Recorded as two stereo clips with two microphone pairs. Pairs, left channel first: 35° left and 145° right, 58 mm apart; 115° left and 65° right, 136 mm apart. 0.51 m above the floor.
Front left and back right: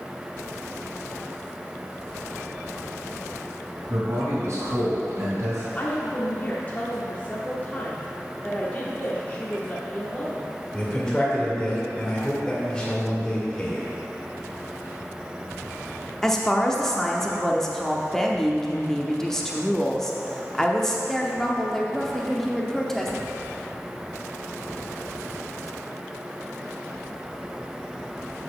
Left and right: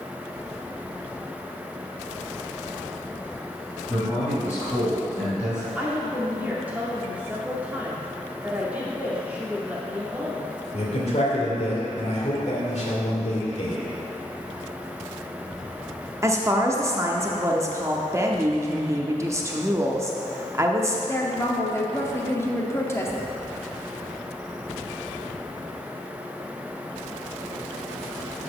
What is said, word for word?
The body was cold and deathly. I have been here telling her several times that I didn't think she would let me alone. We contracted a debt, and I hope that we shall one day pay it. As far as the signs of what is called begging can be reduced to rules, I would sit there and grumble their roughly good-humored protest.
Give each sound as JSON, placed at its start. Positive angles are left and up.
{"t": 3.9, "sound": "a man speaking", "azimuth_deg": -140, "distance_m": 2.5}
{"t": 5.8, "sound": "a woman speaking", "azimuth_deg": 5, "distance_m": 0.9}
{"t": 10.7, "sound": "a man speaking", "azimuth_deg": 110, "distance_m": 2.0}
{"t": 16.2, "sound": "a woman speaking", "azimuth_deg": -30, "distance_m": 0.7}
{"t": 21.1, "sound": "a woman speaking", "azimuth_deg": 115, "distance_m": 0.8}